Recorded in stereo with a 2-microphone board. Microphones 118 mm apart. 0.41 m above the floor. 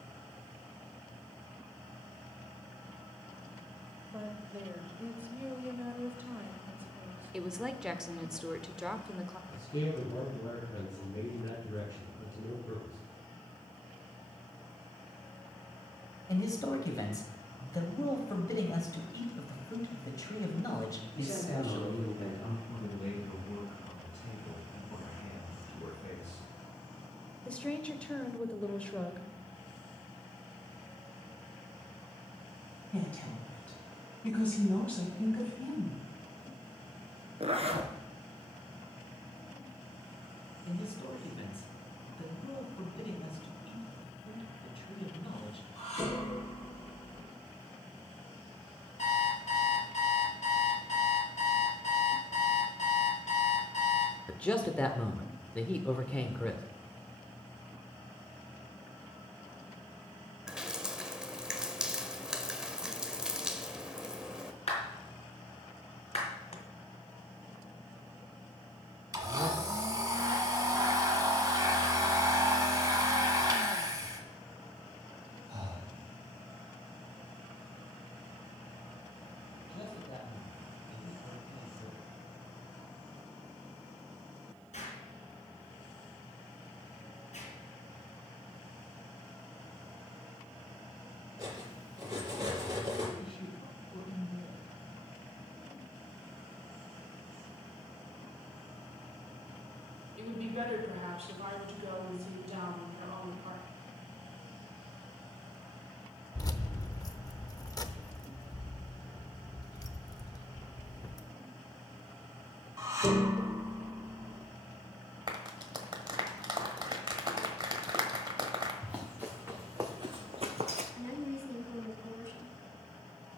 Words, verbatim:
But there, it's merely a matter of time, I suppose. It was like Jackson and Stewart to drop from the cloud. Scaled the barbed wire fence and made in that direction, but to no purpose. In historic events, the rule forbidding us to eat of the fruit of the tree of knowledge is special. A little bit unpointed away to the work on the table and put her hand to her face. The stranger turned with a little shrug. Can't help it, because he knows I think of him. In historic events, the rule forbidding us to eat of the fruit of the tree of knowledge. Just at that moment, the heat overcame Chris. It would be better, perhaps, if I were to go and see you down in your own apartment.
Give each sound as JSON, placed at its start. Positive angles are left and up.
{"t": 4.1, "sound": "a woman speaking", "side_deg": -15, "distance_m": 1.4}
{"t": 7.3, "sound": "a woman speaking", "side_deg": -5, "distance_m": 0.8}
{"t": 9.5, "sound": "a man speaking", "side_deg": 30, "distance_m": 5.5}
{"t": 16.3, "sound": "a man speaking", "side_deg": 30, "distance_m": 2.0}
{"t": 21.1, "sound": "a man speaking", "side_deg": 50, "distance_m": 6.5}
{"t": 22.7, "sound": "a man speaking", "side_deg": 60, "distance_m": 6.0}
{"t": 27.4, "sound": "a woman speaking", "side_deg": 10, "distance_m": 1.3}
{"t": 32.9, "sound": "a woman speaking", "side_deg": 15, "distance_m": 2.5}
{"t": 37.4, "sound": "a zipper", "side_deg": -60, "distance_m": 1.7}
{"t": 40.6, "sound": "a man speaking", "side_deg": 55, "distance_m": 3.0}
{"t": 45.8, "sound": "dishes clattering", "side_deg": 65, "distance_m": 6.5}
{"t": 49.0, "sound": "an alarm clock", "side_deg": 80, "distance_m": 3.5}
{"t": 54.3, "sound": "a man speaking", "side_deg": 10, "distance_m": 0.9}
{"t": 60.5, "sound": "dripping", "side_deg": -5, "distance_m": 0.8}
{"t": 64.7, "sound": "a clap", "side_deg": 60, "distance_m": 4.5}
{"t": 66.5, "sound": "chopping", "side_deg": 70, "distance_m": 1.5}
{"t": 69.1, "sound": "a blender", "side_deg": -30, "distance_m": 1.6}
{"t": 75.5, "sound": "breathing", "side_deg": -35, "distance_m": 1.7}
{"t": 79.5, "sound": "a man speaking", "side_deg": 55, "distance_m": 2.5}
{"t": 84.7, "sound": "an explosion", "side_deg": 80, "distance_m": 3.5}
{"t": 91.4, "sound": "cutlery clinking", "side_deg": -25, "distance_m": 4.5}
{"t": 93.2, "sound": "a woman speaking", "side_deg": 45, "distance_m": 3.0}
{"t": 100.2, "sound": "a woman speaking", "side_deg": -65, "distance_m": 4.5}
{"t": 106.3, "sound": "keys jangling", "side_deg": 30, "distance_m": 0.6}
{"t": 112.8, "sound": "dishes clattering", "side_deg": -25, "distance_m": 1.2}
{"t": 115.3, "sound": "a clap", "side_deg": -40, "distance_m": 1.3}
{"t": 118.8, "sound": "running footsteps", "side_deg": -10, "distance_m": 3.0}
{"t": 120.9, "sound": "a woman speaking", "side_deg": -25, "distance_m": 3.0}